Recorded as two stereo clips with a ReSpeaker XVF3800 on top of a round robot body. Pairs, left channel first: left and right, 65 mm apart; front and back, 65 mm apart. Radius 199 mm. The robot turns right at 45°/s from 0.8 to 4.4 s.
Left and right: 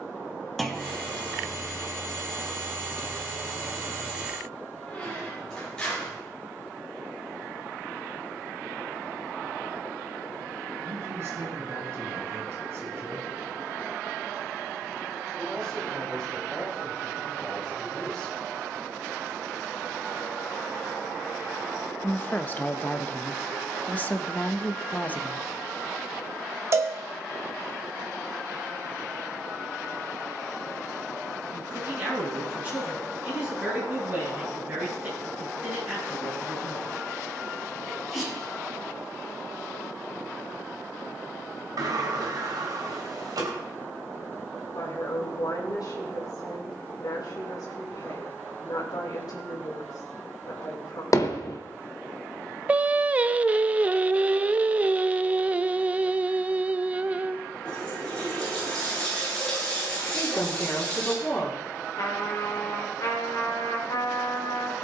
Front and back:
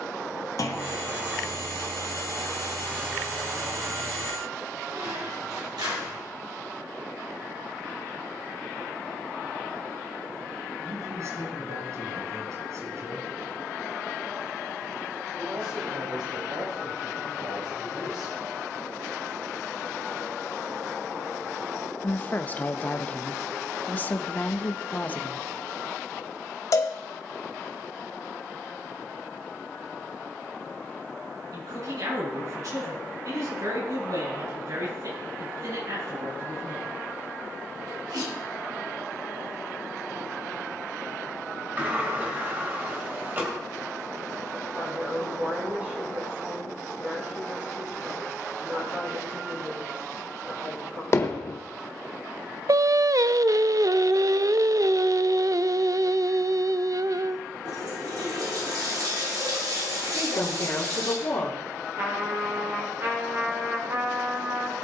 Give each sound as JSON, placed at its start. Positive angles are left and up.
{"t": 0.6, "sound": "a clunk", "azimuth_deg": 0, "distance_m": 1.8}
{"t": 4.9, "sound": "a squeak", "azimuth_deg": 170, "distance_m": 5.5}
{"t": 10.8, "sound": "a man speaking", "azimuth_deg": -140, "distance_m": 8.0}
{"t": 15.4, "sound": "a man speaking", "azimuth_deg": 175, "distance_m": 5.0}
{"t": 22.0, "sound": "a woman speaking", "azimuth_deg": 45, "distance_m": 1.3}
{"t": 26.7, "sound": "a cowbell", "azimuth_deg": -40, "distance_m": 1.1}
{"t": 31.5, "sound": "a man speaking", "azimuth_deg": -155, "distance_m": 7.5}
{"t": 37.9, "sound": "a sneeze", "azimuth_deg": -175, "distance_m": 5.5}
{"t": 41.8, "sound": "a sliding door", "azimuth_deg": -120, "distance_m": 3.0}
{"t": 44.7, "sound": "a woman speaking", "azimuth_deg": 110, "distance_m": 3.5}
{"t": 51.1, "sound": "hammering", "azimuth_deg": 50, "distance_m": 1.1}
{"t": 52.7, "sound": "singing", "azimuth_deg": -155, "distance_m": 0.6}
{"t": 57.6, "sound": "a running tap", "azimuth_deg": 170, "distance_m": 8.5}
{"t": 60.1, "sound": "a woman speaking", "azimuth_deg": 25, "distance_m": 2.5}
{"t": 62.0, "sound": "a trumpet", "azimuth_deg": 125, "distance_m": 3.0}